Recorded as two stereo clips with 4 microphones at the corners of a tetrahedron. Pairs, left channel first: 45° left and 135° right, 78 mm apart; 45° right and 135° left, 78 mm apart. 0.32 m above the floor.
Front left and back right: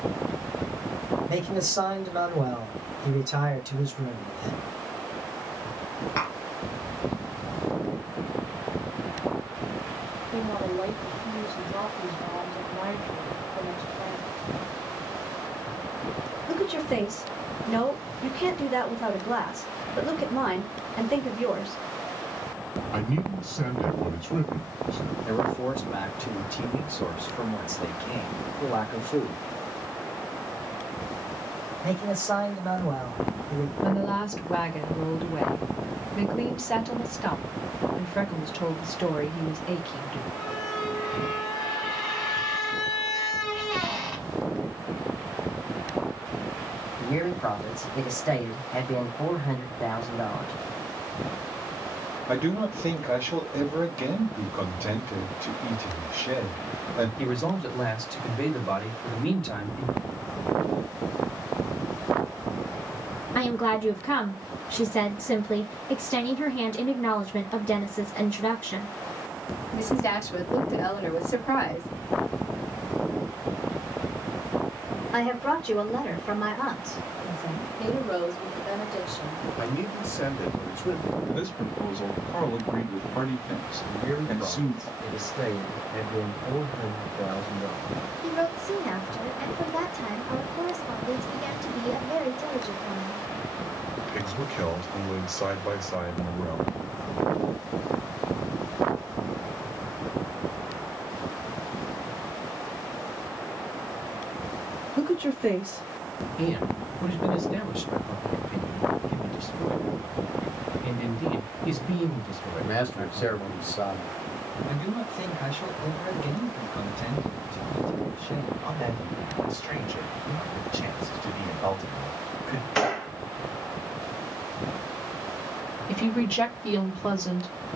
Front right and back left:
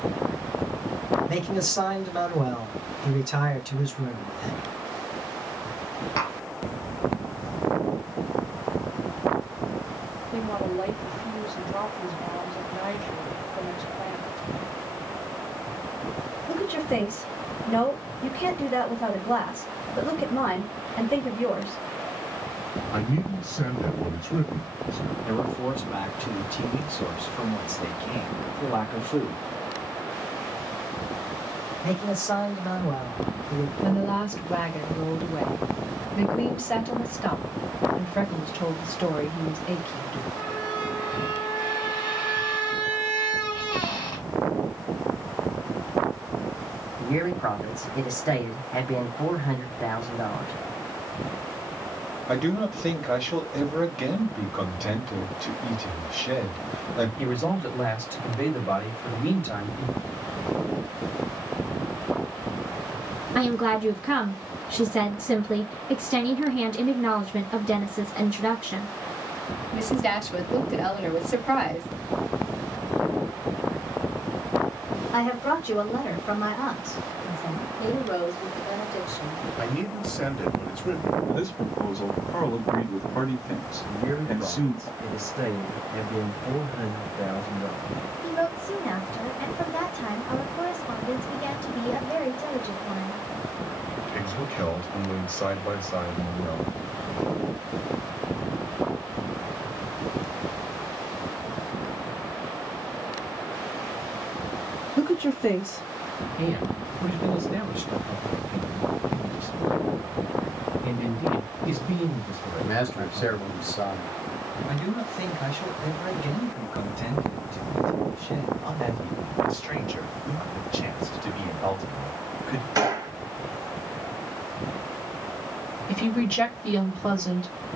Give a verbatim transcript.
Making a sign to Manuel, he retired to his room. They want to light the fuse and drop these bombs at Niger, the next planet. Look at your face. No, you can't do that without a glass. But look at mine, and think of yours. I needn't send it what is written, sir. They were forced back to the T-meat source from whence they came, for lack of food. Making a sign to Manuel. When the last wagon rolled away, McQueen sat on a stump, and Freckles told the story he was aching to. The yearly profits, it is stated, had been four hundred thousand dollars. I do not think I shall ever again be contented to eat in the shed. And he resolved at last to convey the body for the meantime. I am glad you have come, she said simply, extending her hand in acknowledgement of Dennis's introduction. Missus Dashwood looked at Eleanor with surprise. I have brought you a letter from my aunt, he said. Ada rose with the benediction. I needn't send it when it's written. To this proposal, Carl agreed with hearty thanks. The yearly and soon it is stated had been four hundred thousand dollars. He wrote soon after, and from that time our correspondence began to be a very diligent one. Pigs were killed and laid side by side in a row. Look at your face. And what has been established by public opinion can be destroyed by public opinion, and indeed is being destroyed. Master of Ceremonies sighed. I do not think I shall ever again be contented to eat in the shed. On that evening, a stranger who might have chanced to be in Baltimore could... If you reject the unpleasant,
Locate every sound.
1.3 s a man speaking: 125° right, 1.5 m
6.2 s tapping: 10° right, 0.8 m
10.3 s a woman speaking: 140° right, 1.6 m
16.5 s a woman speaking: 40° right, 1.3 m
22.9 s a man speaking: 50° right, 1.8 m
25.2 s a man speaking: straight ahead, 1.4 m
31.8 s a man speaking: 80° right, 1.8 m
33.8 s a woman speaking: 15° right, 1.0 m
40.3 s a squeak: 50° right, 1.8 m
47.0 s a man speaking: 40° right, 1.8 m
52.3 s a man speaking: 140° right, 1.1 m
57.2 s a man speaking: 20° right, 1.2 m
63.4 s a woman speaking: 75° left, 1.4 m
69.7 s a woman speaking: 45° left, 1.3 m
75.1 s a woman speaking: 30° right, 1.5 m
77.8 s a woman speaking: 40° right, 1.7 m
79.6 s a man speaking: 30° left, 1.0 m
81.3 s a man speaking: 25° right, 1.5 m
83.9 s a man speaking: 155° left, 1.8 m
88.2 s a woman speaking: 50° right, 1.2 m
94.1 s a man speaking: 55° right, 0.9 m
105.0 s a woman speaking: 80° right, 1.1 m
106.4 s a man speaking: 115° left, 1.1 m
112.6 s a man speaking: 10° right, 1.3 m
114.7 s a man speaking: 10° right, 1.7 m
118.6 s a man speaking: 135° right, 1.7 m
122.8 s a gunshot: 130° left, 0.9 m
125.9 s a woman speaking: straight ahead, 0.9 m